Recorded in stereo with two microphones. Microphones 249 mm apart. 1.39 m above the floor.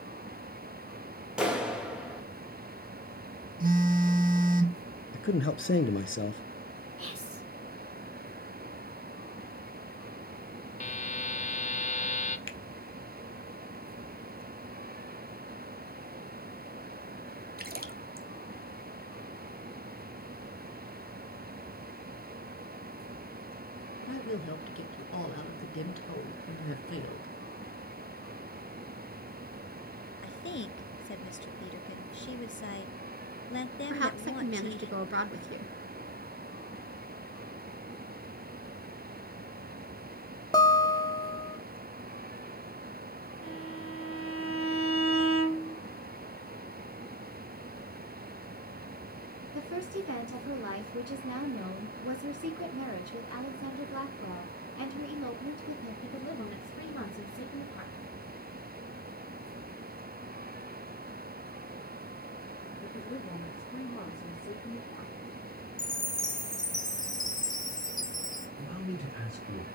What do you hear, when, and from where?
1.4 s a clap: 5° right (ahead or behind), 2 m
3.6 s a phone buzzing: 35° right (ahead or behind), 1.1 m
5.1 s a man speaking: 55° left (ahead or behind), 0.7 m
7.0 s whispering: 60° right (ahead or behind), 1.9 m
10.8 s a buzzer: 30° left (ahead or behind), 0.5 m
12.5 s a finger snap: 50° left (ahead or behind), 0.9 m
17.6 s a splash: 40° right (ahead or behind), 0.9 m
24.0 s a woman speaking: 60° left (ahead or behind), 1.9 m
30.2 s a woman speaking: 50° left (ahead or behind), 0.6 m
33.9 s a woman speaking: 50° right (ahead or behind), 0.8 m
40.5 s a guitar: 15° left (ahead or behind), 1.3 m
43.4 s a violin: 65° right (ahead or behind), 2.5 m
49.5 s a woman speaking: 75° right (ahead or behind), 2.5 m
56.0 s a woman speaking: 45° left (ahead or behind), 2.5 m
62.8 s a woman speaking: 40° left (ahead or behind), 3 m
65.8 s a chime: 15° left (ahead or behind), 1.4 m
68.6 s a man speaking: 70° right (ahead or behind), 2.5 m